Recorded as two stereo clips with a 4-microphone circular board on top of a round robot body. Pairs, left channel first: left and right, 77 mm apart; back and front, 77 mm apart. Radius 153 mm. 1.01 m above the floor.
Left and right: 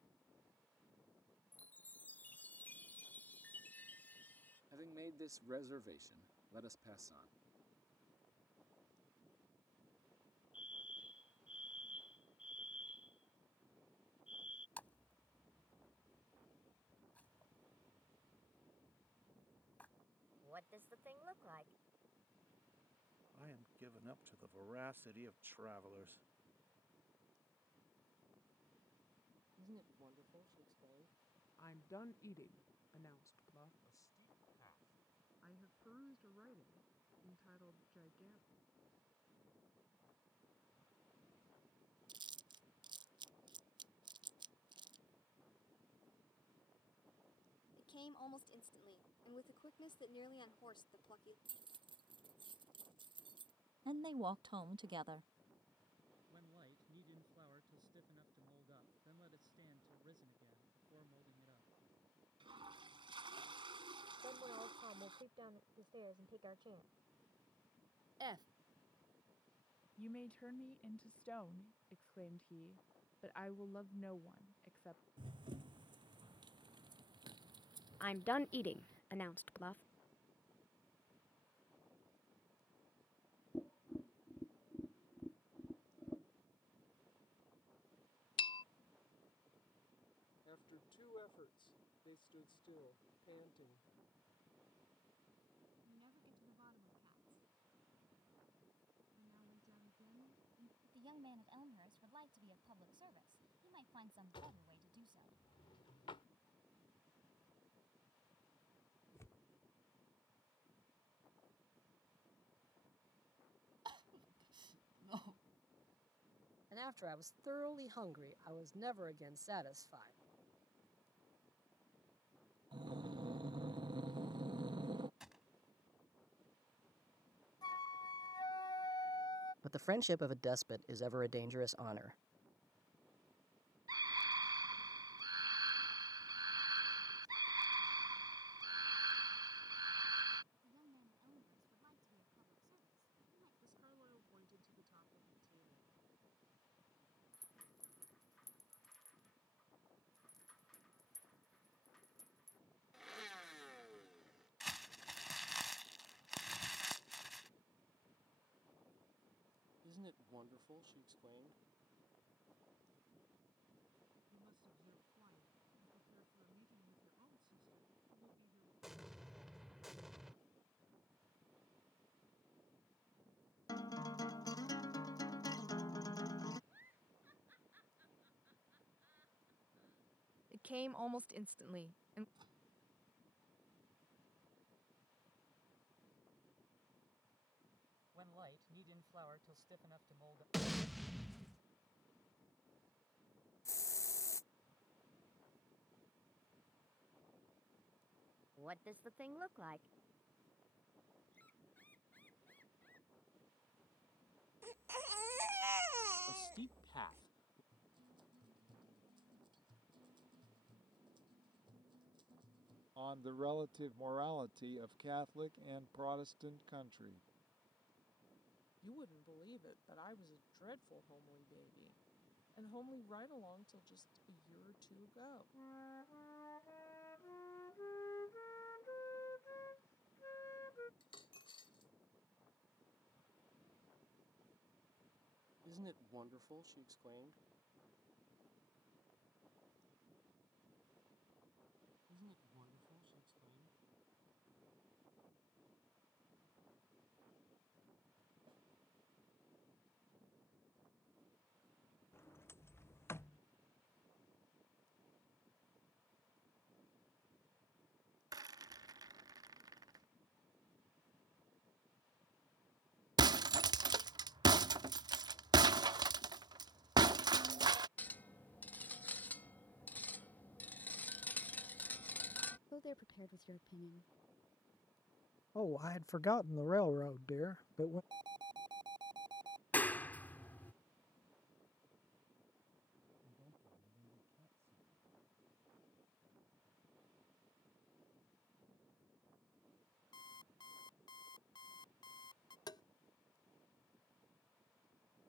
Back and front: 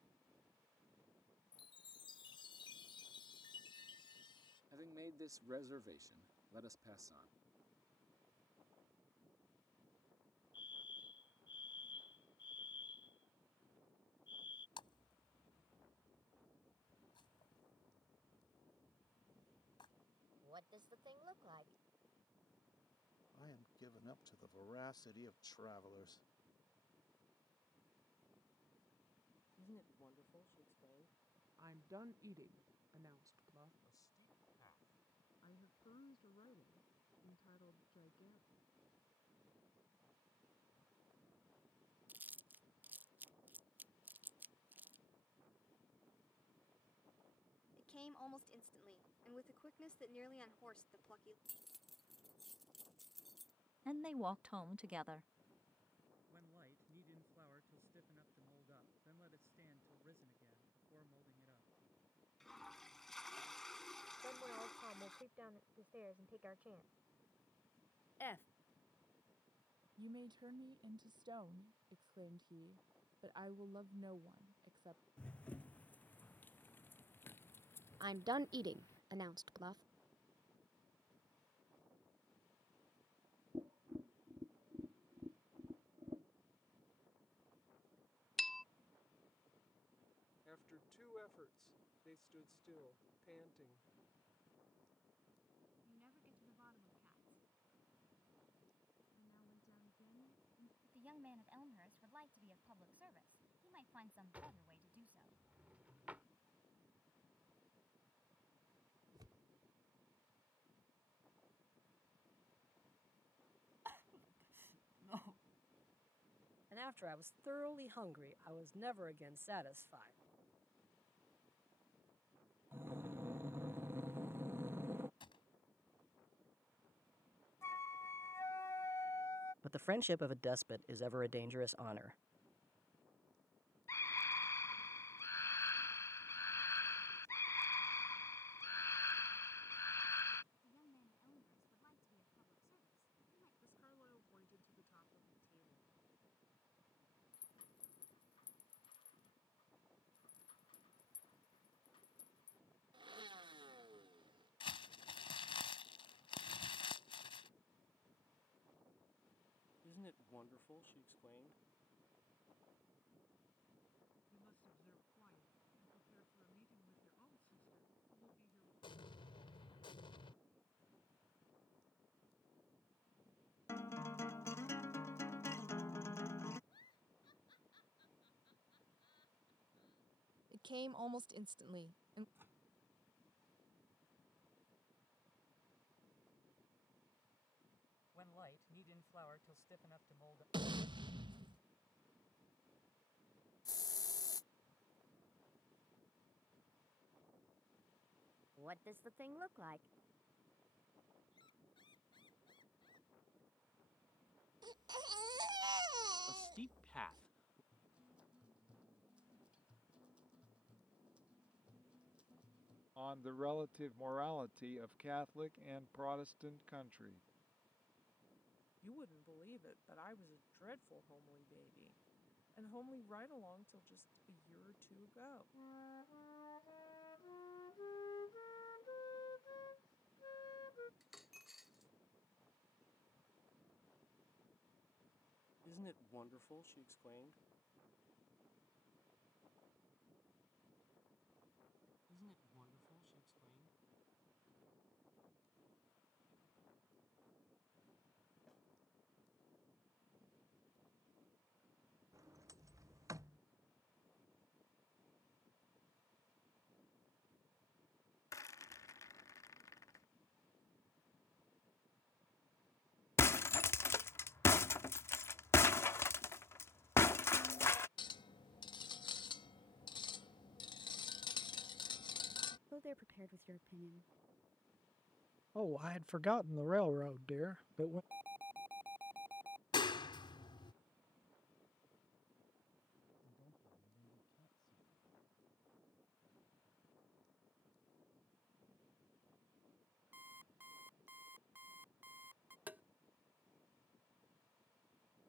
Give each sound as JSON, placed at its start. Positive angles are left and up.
{"t": 1.5, "sound": "a chime", "azimuth_deg": 160}
{"t": 4.7, "sound": "a man speaking", "azimuth_deg": -45}
{"t": 10.5, "sound": "a fire alarm", "azimuth_deg": -165}
{"t": 14.8, "sound": "a splash", "azimuth_deg": 165}
{"t": 20.4, "sound": "a woman speaking", "azimuth_deg": -25}
{"t": 23.3, "sound": "a man speaking", "azimuth_deg": -150}
{"t": 29.6, "sound": "a man speaking", "azimuth_deg": -120}
{"t": 31.6, "sound": "a woman speaking", "azimuth_deg": 45}
{"t": 33.9, "sound": "a man speaking", "azimuth_deg": 135}
{"t": 35.4, "sound": "a woman speaking", "azimuth_deg": -170}
{"t": 42.1, "sound": "chewing", "azimuth_deg": -70}
{"t": 47.8, "sound": "a woman speaking", "azimuth_deg": 100}
{"t": 51.5, "sound": "keys jangling", "azimuth_deg": -90}
{"t": 53.9, "sound": "a woman speaking", "azimuth_deg": -75}
{"t": 56.3, "sound": "a man speaking", "azimuth_deg": -60}
{"t": 62.4, "sound": "a toilet flushing", "azimuth_deg": -95}
{"t": 64.2, "sound": "a woman speaking", "azimuth_deg": -75}
{"t": 68.2, "sound": "a woman speaking", "azimuth_deg": -120}
{"t": 70.0, "sound": "a woman speaking", "azimuth_deg": 15}
{"t": 75.2, "sound": "running footsteps", "azimuth_deg": -105}
{"t": 78.0, "sound": "a woman speaking", "azimuth_deg": 25}
{"t": 83.5, "sound": "tapping", "azimuth_deg": 25}
{"t": 88.4, "sound": "a bell", "azimuth_deg": 90}
{"t": 90.5, "sound": "a woman speaking", "azimuth_deg": 95}
{"t": 95.8, "sound": "a woman speaking", "azimuth_deg": -70}
{"t": 99.2, "sound": "a woman speaking", "azimuth_deg": -135}
{"t": 100.8, "sound": "a woman speaking", "azimuth_deg": -70}
{"t": 104.3, "sound": "a drawer", "azimuth_deg": 75}
{"t": 109.1, "sound": "tearing paper", "azimuth_deg": 35}
{"t": 113.8, "sound": "crying", "azimuth_deg": -65}
{"t": 116.7, "sound": "a man speaking", "azimuth_deg": -55}
{"t": 122.7, "sound": "breathing", "azimuth_deg": -65}
{"t": 125.2, "sound": "a gunshot", "azimuth_deg": -175}
{"t": 127.6, "sound": "a flute", "azimuth_deg": 125}
{"t": 129.6, "sound": "a man speaking", "azimuth_deg": -55}
{"t": 133.9, "sound": "a scream", "azimuth_deg": -125}
{"t": 140.5, "sound": "a woman speaking", "azimuth_deg": -125}
{"t": 143.6, "sound": "a woman speaking", "azimuth_deg": -115}
{"t": 147.3, "sound": "a rattle", "azimuth_deg": 180}
{"t": 152.9, "sound": "a blender", "azimuth_deg": -5}
{"t": 154.6, "sound": "crumpling", "azimuth_deg": -175}
{"t": 159.8, "sound": "a man speaking", "azimuth_deg": -115}
{"t": 164.3, "sound": "a woman speaking", "azimuth_deg": -110}
{"t": 168.8, "sound": "an explosion", "azimuth_deg": -175}
{"t": 173.7, "sound": "a guitar", "azimuth_deg": 125}
{"t": 176.7, "sound": "a giggle", "azimuth_deg": -155}
{"t": 180.5, "sound": "a woman speaking", "azimuth_deg": -15}
{"t": 182.3, "sound": "a microwave", "azimuth_deg": -65}
{"t": 188.1, "sound": "a man speaking", "azimuth_deg": -125}
{"t": 190.5, "sound": "an explosion", "azimuth_deg": 0}
{"t": 193.7, "sound": "a hiss", "azimuth_deg": 140}
{"t": 198.6, "sound": "a woman speaking", "azimuth_deg": -35}
{"t": 201.3, "sound": "a squeak", "azimuth_deg": 160}
{"t": 204.6, "sound": "a baby crying", "azimuth_deg": -30}
{"t": 206.3, "sound": "a man speaking", "azimuth_deg": 105}
{"t": 207.7, "sound": "a guitar", "azimuth_deg": -75}
{"t": 213.0, "sound": "a man speaking", "azimuth_deg": -75}
{"t": 218.8, "sound": "a woman speaking", "azimuth_deg": 120}
{"t": 225.5, "sound": "a flute", "azimuth_deg": 150}
{"t": 231.0, "sound": "a dropped coin", "azimuth_deg": 85}
{"t": 235.7, "sound": "a man speaking", "azimuth_deg": -125}
{"t": 242.1, "sound": "a man speaking", "azimuth_deg": -90}
{"t": 248.5, "sound": "a snare drum", "azimuth_deg": -95}
{"t": 252.1, "sound": "a sliding door", "azimuth_deg": 40}
{"t": 258.3, "sound": "a rattle", "azimuth_deg": -130}
{"t": 263.2, "sound": "breaking glass", "azimuth_deg": -120}
{"t": 268.0, "sound": "a clink", "azimuth_deg": 160}
{"t": 272.7, "sound": "a woman speaking", "azimuth_deg": 60}
{"t": 275.6, "sound": "a man speaking", "azimuth_deg": 75}
{"t": 278.1, "sound": "an alarm", "azimuth_deg": -70}
{"t": 279.7, "sound": "a clap", "azimuth_deg": 160}
{"t": 283.2, "sound": "a man speaking", "azimuth_deg": -150}
{"t": 290.1, "sound": "an alarm clock", "azimuth_deg": 65}
{"t": 292.7, "sound": "tapping", "azimuth_deg": 65}